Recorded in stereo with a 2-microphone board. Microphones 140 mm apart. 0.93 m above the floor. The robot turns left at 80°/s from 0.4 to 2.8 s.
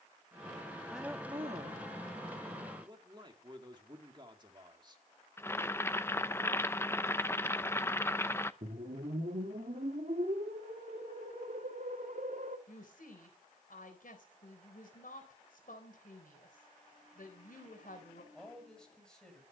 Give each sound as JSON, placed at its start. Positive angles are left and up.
{"t": 0.9, "sound": "a woman speaking", "azimuth_deg": 0, "distance_m": 1.6}
{"t": 2.8, "sound": "a man speaking", "side_deg": -30, "distance_m": 2.0}
{"t": 5.4, "sound": "boiling", "side_deg": 20, "distance_m": 0.6}
{"t": 8.6, "sound": "a whoosh", "side_deg": -70, "distance_m": 3.0}
{"t": 12.7, "sound": "a woman speaking", "side_deg": 75, "distance_m": 3.5}
{"t": 18.3, "sound": "a man speaking", "side_deg": 5, "distance_m": 6.0}